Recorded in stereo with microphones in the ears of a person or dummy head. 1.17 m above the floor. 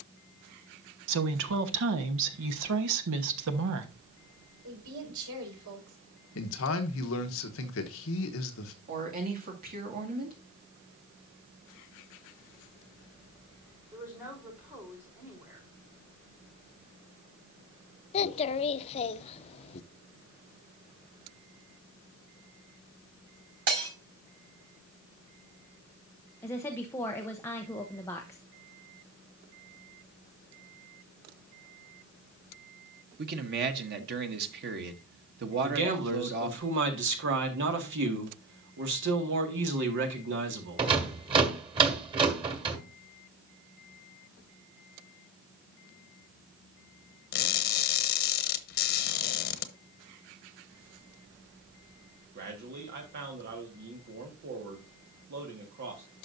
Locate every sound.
1.1 s a woman speaking: 65° right (ahead or behind), 1.2 m
4.6 s a woman speaking: 80° right, 5 m
6.3 s a man speaking: 70° left (ahead or behind), 1.1 m
8.9 s a woman speaking: 45° right (ahead or behind), 2.5 m
13.9 s a woman speaking: 10° right (ahead or behind), 4.5 m
18.1 s a child speaking: 35° left (ahead or behind), 0.5 m
23.7 s breaking glass: 65° right (ahead or behind), 5 m
26.4 s a woman speaking: 20° left (ahead or behind), 0.7 m
33.2 s a man speaking: 55° right (ahead or behind), 1.1 m
35.6 s a man speaking: 60° right (ahead or behind), 1.9 m
40.8 s a rattle: 30° right (ahead or behind), 1.3 m
47.3 s crushing: 50° left (ahead or behind), 0.9 m
52.4 s a man speaking: 55° right (ahead or behind), 1.6 m